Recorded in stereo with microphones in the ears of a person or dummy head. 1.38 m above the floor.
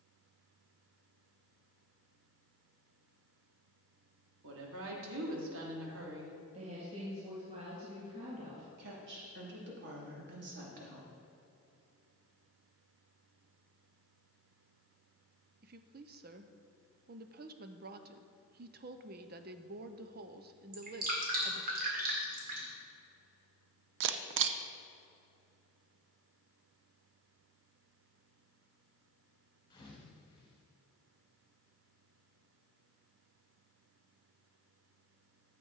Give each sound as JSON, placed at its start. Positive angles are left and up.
{"t": 4.4, "sound": "a woman speaking", "side_deg": -70, "distance_m": 2.5}
{"t": 6.5, "sound": "a woman speaking", "side_deg": -35, "distance_m": 2.5}
{"t": 8.8, "sound": "a woman speaking", "side_deg": -65, "distance_m": 2.5}
{"t": 15.6, "sound": "a woman speaking", "side_deg": -50, "distance_m": 0.5}
{"t": 20.7, "sound": "dripping", "side_deg": -50, "distance_m": 1.8}
{"t": 24.0, "sound": "a camera shutter", "side_deg": -65, "distance_m": 0.6}
{"t": 29.7, "sound": "a thud", "side_deg": 15, "distance_m": 2.5}